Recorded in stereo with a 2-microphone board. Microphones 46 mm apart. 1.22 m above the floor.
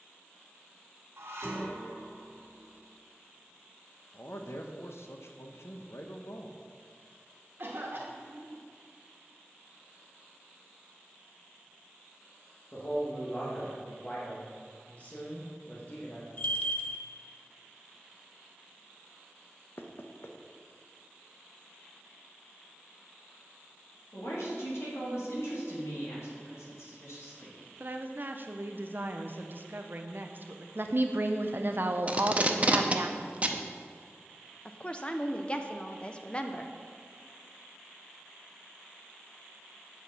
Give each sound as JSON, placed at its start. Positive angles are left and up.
{"t": 1.2, "sound": "dishes clattering", "side_deg": -85, "distance_m": 2.0}
{"t": 4.1, "sound": "a man speaking", "side_deg": 70, "distance_m": 0.7}
{"t": 7.6, "sound": "a cough", "side_deg": -60, "distance_m": 1.4}
{"t": 12.7, "sound": "a man speaking", "side_deg": 35, "distance_m": 1.8}
{"t": 16.4, "sound": "a bell", "side_deg": 35, "distance_m": 0.8}
{"t": 19.8, "sound": "knocking", "side_deg": 60, "distance_m": 0.7}
{"t": 24.1, "sound": "a woman speaking", "side_deg": 75, "distance_m": 2.5}
{"t": 27.8, "sound": "a woman speaking", "side_deg": -45, "distance_m": 0.6}
{"t": 30.8, "sound": "a woman speaking", "side_deg": -50, "distance_m": 0.6}
{"t": 32.1, "sound": "tape being pulled", "side_deg": -30, "distance_m": 0.6}
{"t": 34.6, "sound": "a woman speaking", "side_deg": 25, "distance_m": 0.6}